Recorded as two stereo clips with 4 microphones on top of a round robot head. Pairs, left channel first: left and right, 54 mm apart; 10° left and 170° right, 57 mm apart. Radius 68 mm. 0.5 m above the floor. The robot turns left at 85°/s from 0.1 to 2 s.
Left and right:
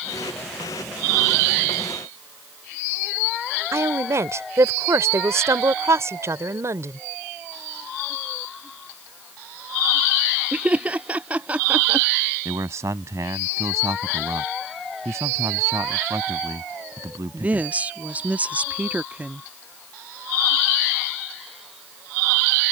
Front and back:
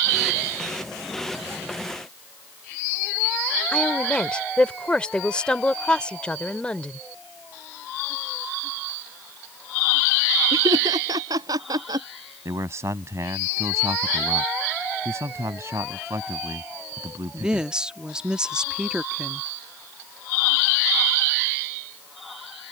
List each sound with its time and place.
3.7 s a woman speaking: 65° right
10.5 s laughter: 160° right
12.4 s a man speaking: 130° right
17.3 s a woman speaking: 110° right